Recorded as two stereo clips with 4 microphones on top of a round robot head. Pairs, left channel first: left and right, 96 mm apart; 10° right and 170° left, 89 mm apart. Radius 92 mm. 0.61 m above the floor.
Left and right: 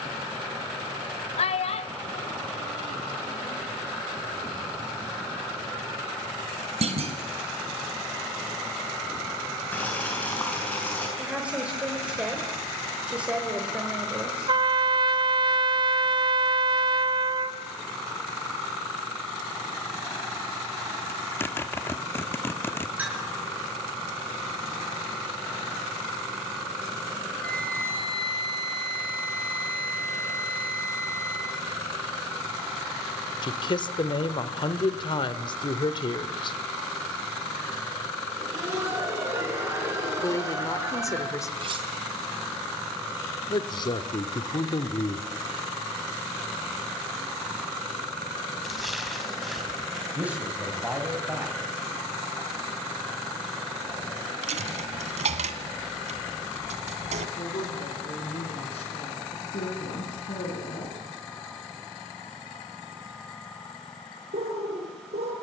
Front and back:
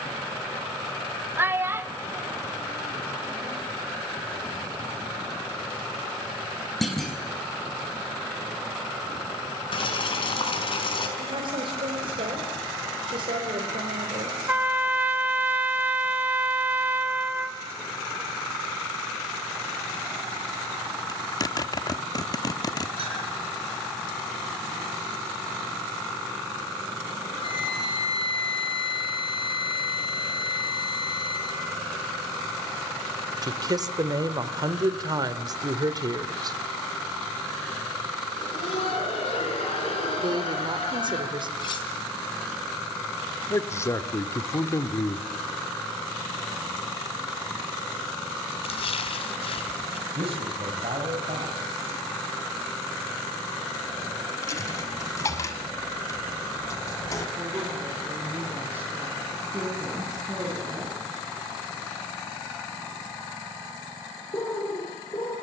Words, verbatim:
Alright. Have some spoon instead. She said it was coming to do. She kissed the name a hundred times through her tears. Billy did not consider herself. Exactly, tout compris. This was her final time.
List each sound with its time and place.
1.4 s a child speaking: 100° left, 1.5 m; by 3.6 s 105° left, 4.5 m
6.8 s a clunk: 100° right, 4 m
9.7 s boiling: 15° left, 6 m
11.2 s a woman speaking: 170° right, 3.5 m
14.5 s a trumpet: 120° right, 1.3 m
21.1 s a zipper: 25° left, 1.4 m
23.0 s a clink: 165° right, 8 m
27.4 s a flute: 10° left, 5.5 m
33.4 s a man speaking: 125° left, 1.9 m
38.4 s laughter: 25° right, 8.5 m
40.2 s a woman speaking: 145° left, 3 m
41.6 s cutlery clinking: 50° right, 3 m
43.5 s a man speaking: 45° left, 1.5 m
48.5 s a splash: straight ahead, 3 m
50.1 s a man speaking: 165° right, 3.5 m
54.4 s a dropped coin: 75° right, 1.6 m
57.4 s a woman speaking: 100° left, 9.5 m
59.3 s a woman speaking: 100° left, 9 m
64.3 s a bird: 70° right, 8.5 m